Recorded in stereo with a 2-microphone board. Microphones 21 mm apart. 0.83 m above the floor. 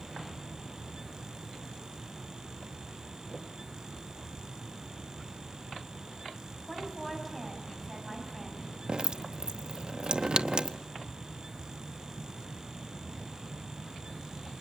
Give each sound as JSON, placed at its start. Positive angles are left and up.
{"t": 6.7, "sound": "a woman speaking", "side_deg": 5, "distance_m": 7.0}
{"t": 8.9, "sound": "dripping", "side_deg": -40, "distance_m": 0.8}